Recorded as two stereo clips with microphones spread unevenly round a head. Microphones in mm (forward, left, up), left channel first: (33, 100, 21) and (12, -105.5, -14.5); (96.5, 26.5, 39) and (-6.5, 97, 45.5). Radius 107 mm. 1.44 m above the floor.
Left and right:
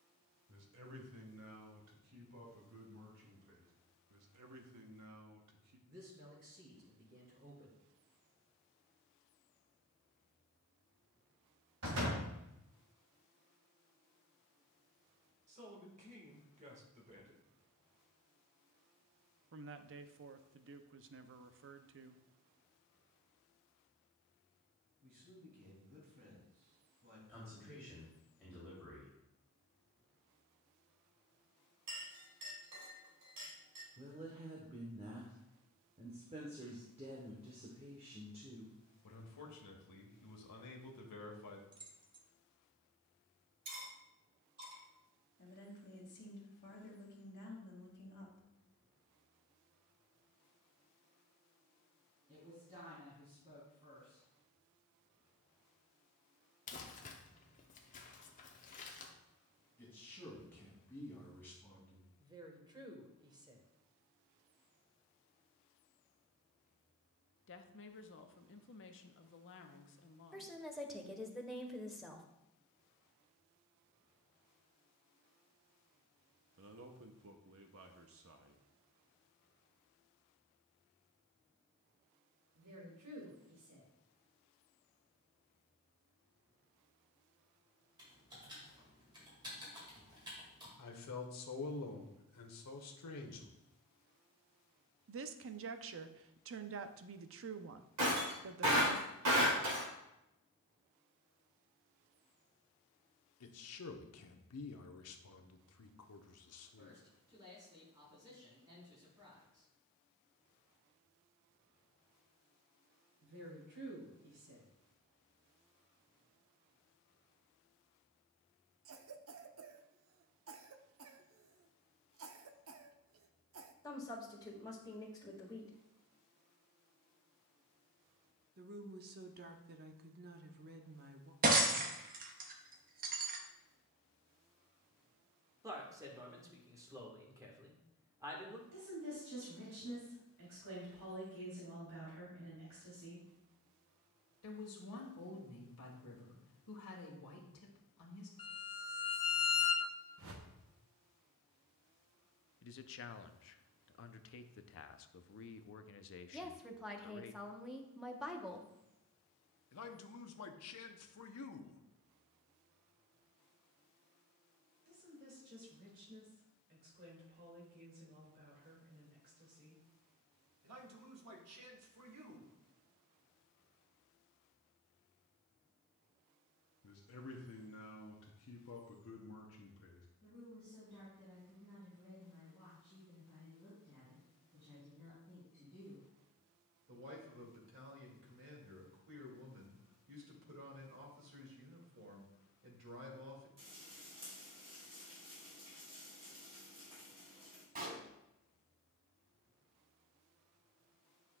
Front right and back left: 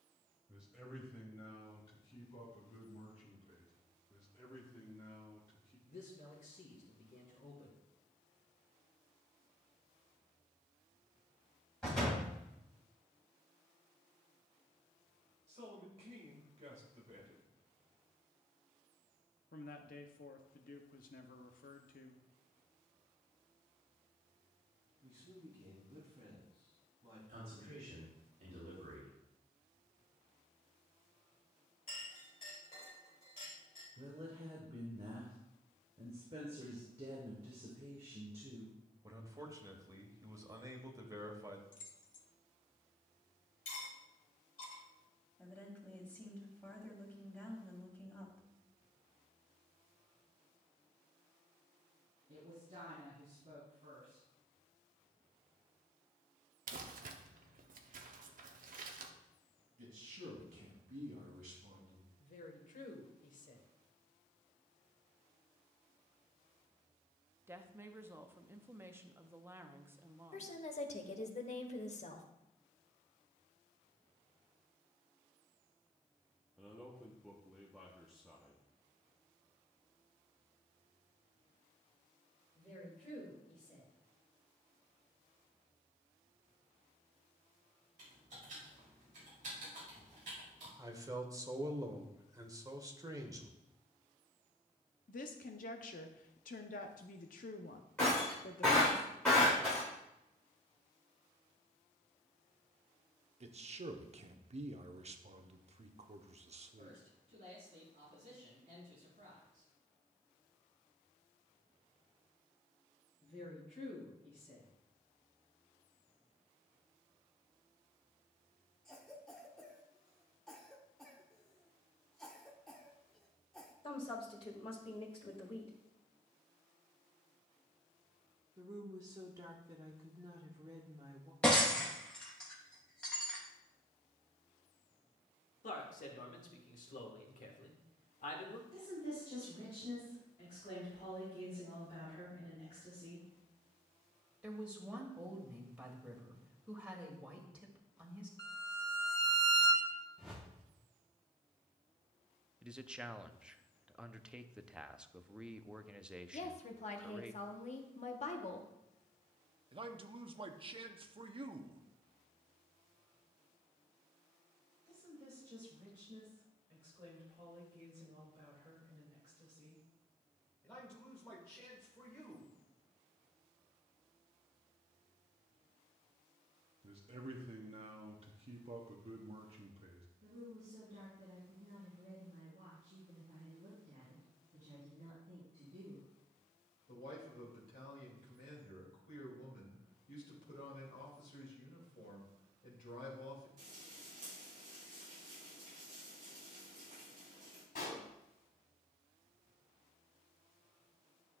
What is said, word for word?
There's everything now to keep up a good marching pace. There's everything now to keep... This Melic seized and began to open. Solomon Kane, gasped the bandit. From that day forth, the Duke was never referred to. We soon became good friends. By concentration and delivery. Well, it had been that, and Spencer's den of dissipation, too. But unfortunately, he was unable to verify. Evidently, it seemed farther looking down than looking up. It was Dinah who spoke first. It surely can't be, I responded. Very true, he said. Death may result from inflammation of the larynx and lungs. Person, as I take it, is the name for this cell. An unopened book lay by her side. Very true, he said. I felt so alone and so strangely. This conjecture turned out to be the true one. But the... It surely can't be, I responded, three quarters asleep. First, to lay asleep opposition and to surprise. Very true, he said. Some substitute must be mixed with the wheat. The room was so dark that I could not have read my watch. Clark, said Norman, speaking slowly and carefully. I've been looking. Isn't this just richness? Exclaimed Polly, gazing all about her in an ecstasy. There was one old man by the river who had a white tip on his... It is a challenge to undertake the task of reorganization. Yes, replied Hank solemnly, my Bible. And I'm to lose my chance for you. Isn't this just richness? Exclaimed Polly, gazing all about her in an ecstasy. And I'm to lose my chance for you. There's everything now to keep up a good marching pace. The room was so dark that I could not have read my watch even if I had looked at it, which I did not think to do. The wife of a battalion commander, a queer woman, used to put on an officer's uniform and drive off.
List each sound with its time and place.
0.5 s a man speaking: 135° right, 1.3 m; by 3.7 s 75° right, 3 m
4.1 s a man speaking: 110° right, 1.0 m
5.9 s a man speaking: 60° right, 2.5 m
11.8 s a door slam: 120° right, 4 m
15.5 s a man speaking: 155° right, 1.6 m
19.5 s a man speaking: 60° right, 0.6 m
25.0 s a man speaking: 145° right, 2.5 m
27.3 s a man speaking: 170° left, 3 m
31.9 s a clink: 95° right, 3.5 m
34.0 s a woman speaking: 155° right, 1.0 m
39.0 s a man speaking: 80° left, 1.4 m
41.7 s keys jangling: 25° right, 0.8 m
43.6 s cutlery clinking: 55° right, 4 m
45.4 s a woman speaking: 45° left, 2 m
52.3 s a woman speaking: 155° right, 3 m
56.7 s crumpling: 145° left, 0.7 m
59.8 s a man speaking: 170° left, 2.5 m
62.2 s a woman speaking: 25° right, 1.2 m
67.5 s a woman speaking: 75° left, 0.8 m
70.3 s a woman speaking: 10° right, 1.1 m
76.6 s a man speaking: 125° right, 0.7 m
82.5 s a woman speaking: 115° right, 2.0 m
88.0 s typing on a keyboard: 170° right, 2.0 m
90.8 s a man speaking: 80° left, 1.0 m
95.1 s a woman speaking: 70° right, 0.6 m
98.0 s breaking glass: 120° right, 3 m
103.4 s a man speaking: 110° left, 0.8 m
106.8 s a man speaking: 170° right, 3.5 m
113.2 s a woman speaking: 115° right, 3 m
118.8 s a cough: 120° right, 0.7 m
123.8 s a woman speaking: 10° left, 1.9 m
128.6 s a woman speaking: 145° right, 0.7 m
131.4 s breaking glass: 120° right, 0.8 m
135.6 s a man speaking: 20° right, 1.5 m
138.7 s a woman speaking: 100° right, 3.5 m
144.4 s a woman speaking: 65° left, 1.5 m
148.4 s a violin: 30° left, 2.5 m
150.2 s a whoosh: 130° right, 0.8 m
152.6 s a man speaking: 65° left, 0.6 m
156.3 s a woman speaking: 5° right, 0.9 m
159.7 s a man speaking: 100° left, 0.7 m
164.8 s a woman speaking: 145° right, 2 m
170.6 s a man speaking: 110° right, 1.4 m
176.8 s a man speaking: 105° left, 0.7 m
180.2 s a woman speaking: 175° right, 3 m
186.9 s a man speaking: 65° right, 2 m
193.6 s frying: 165° right, 3 m
197.8 s a pop: 45° right, 4 m